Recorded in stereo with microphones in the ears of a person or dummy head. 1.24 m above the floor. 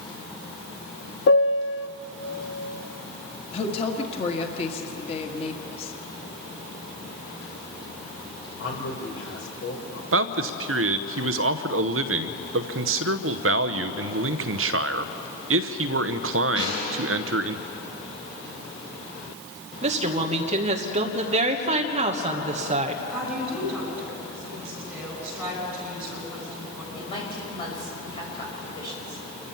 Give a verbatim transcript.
Hotel Victoria faces the Bay of Naples. About this period, he was offered a living of considerable value in Lincolnshire, if he were inclined to enter in. Mister Wilmington has built a very fine house on this side. How do you do, Doctor? Missus Dale, striving to use her wisdom for the nineteen months have got conditions.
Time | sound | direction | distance
1.3 | a piano | 75° left (ahead or behind) | 0.5 m
3.5 | a woman speaking | 40° left (ahead or behind) | 1.6 m
8.6 | a man speaking | 85° left | 4 m
10.1 | a man speaking | 65° right (ahead or behind) | 0.8 m
16.6 | a snare drum | 20° left (ahead or behind) | 8 m
19.8 | a woman speaking | 35° right (ahead or behind) | 1.3 m
23.1 | a woman speaking | 5° right (ahead or behind) | 10 m
26.9 | a woman speaking | 30° left (ahead or behind) | 6.5 m